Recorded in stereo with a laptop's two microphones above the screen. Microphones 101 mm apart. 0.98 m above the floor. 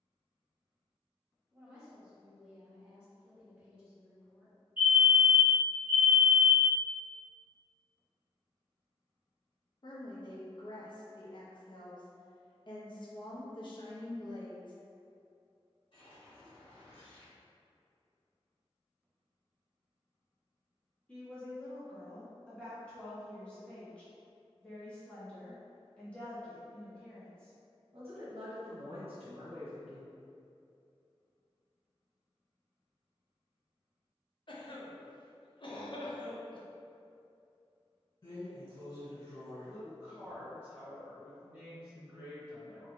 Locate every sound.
1.5 s a woman speaking: 15° right (ahead or behind), 0.9 m
4.8 s a fire alarm: 15° right (ahead or behind), 1.3 m
9.8 s a woman speaking: 50° left (ahead or behind), 0.9 m
15.9 s a whoosh: 60° left (ahead or behind), 1.5 m
21.1 s a woman speaking: 10° left (ahead or behind), 0.7 m
27.9 s a man speaking: 60° right (ahead or behind), 0.8 m
34.5 s a cough: 50° left (ahead or behind), 0.6 m
38.2 s a drawer: 45° left (ahead or behind), 1.7 m
39.6 s a woman speaking: 20° right (ahead or behind), 1.2 m